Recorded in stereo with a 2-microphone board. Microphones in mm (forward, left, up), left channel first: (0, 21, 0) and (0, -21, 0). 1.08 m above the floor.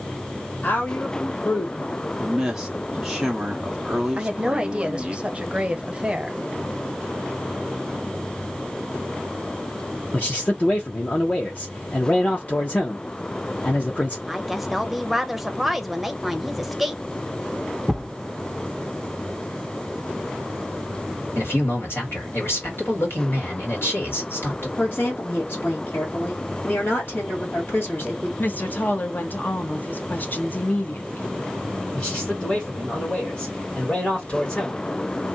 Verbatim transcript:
Our European fruit. The mist, the shimmer of early I had no idea this was such a grave affair. But she slipped away from him unawares and ran off towards home. And as the prince... I guess they'll be rather surprised when they find he's escaped. In a few moments after, a respectable-looking man in a chaise stopped. For example, he explained carefully, we are not tender with our prisoners if we... Mister Toller went on with his questions immediately. She slipped away from him unawares and ran off towards home.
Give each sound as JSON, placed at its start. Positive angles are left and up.
{"t": 0.6, "sound": "a woman speaking", "side_deg": 50, "distance_m": 1.1}
{"t": 2.2, "sound": "a man speaking", "side_deg": -10, "distance_m": 0.7}
{"t": 4.2, "sound": "a woman speaking", "side_deg": -25, "distance_m": 0.7}
{"t": 10.1, "sound": "a man speaking", "side_deg": 45, "distance_m": 0.7}
{"t": 14.3, "sound": "a woman speaking", "side_deg": 0, "distance_m": 0.7}
{"t": 17.9, "sound": "a thud", "side_deg": 5, "distance_m": 0.5}
{"t": 21.4, "sound": "a man speaking", "side_deg": 70, "distance_m": 1.8}
{"t": 24.8, "sound": "a woman speaking", "side_deg": 55, "distance_m": 1.8}
{"t": 28.4, "sound": "a woman speaking", "side_deg": 50, "distance_m": 0.9}
{"t": 31.9, "sound": "a man speaking", "side_deg": 25, "distance_m": 1.6}